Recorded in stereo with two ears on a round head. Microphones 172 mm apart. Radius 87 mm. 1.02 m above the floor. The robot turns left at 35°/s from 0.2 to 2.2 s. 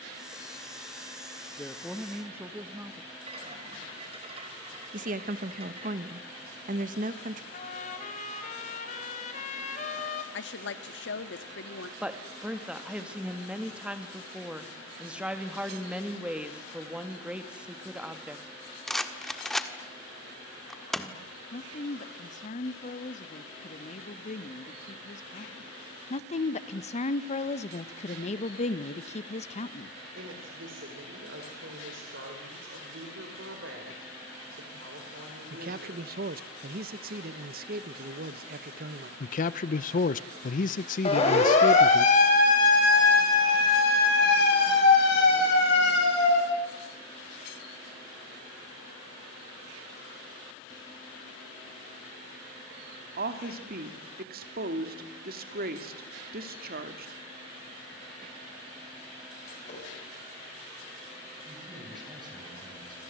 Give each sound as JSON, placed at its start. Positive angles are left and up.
{"t": 1.6, "sound": "a man speaking", "side_deg": 10, "distance_m": 1.1}
{"t": 3.1, "sound": "a rattle", "side_deg": -30, "distance_m": 4.5}
{"t": 4.9, "sound": "a woman speaking", "side_deg": -45, "distance_m": 1.4}
{"t": 7.5, "sound": "a trumpet", "side_deg": 40, "distance_m": 3.0}
{"t": 10.3, "sound": "a woman speaking", "side_deg": 70, "distance_m": 1.7}
{"t": 12.0, "sound": "a woman speaking", "side_deg": -5, "distance_m": 2.0}
{"t": 18.9, "sound": "a rattle", "side_deg": 0, "distance_m": 1.5}
{"t": 21.5, "sound": "a woman speaking", "side_deg": 40, "distance_m": 1.5}
{"t": 26.1, "sound": "a woman speaking", "side_deg": 35, "distance_m": 1.2}
{"t": 30.1, "sound": "a woman speaking", "side_deg": -65, "distance_m": 4.5}
{"t": 35.5, "sound": "a man speaking", "side_deg": -50, "distance_m": 1.2}
{"t": 39.2, "sound": "a man speaking", "side_deg": 40, "distance_m": 0.6}
{"t": 41.0, "sound": "a siren", "side_deg": 30, "distance_m": 5.0}
{"t": 53.2, "sound": "a woman speaking", "side_deg": -55, "distance_m": 2.5}
{"t": 59.6, "sound": "a whoosh", "side_deg": 35, "distance_m": 5.5}
{"t": 61.5, "sound": "a man speaking", "side_deg": -25, "distance_m": 7.5}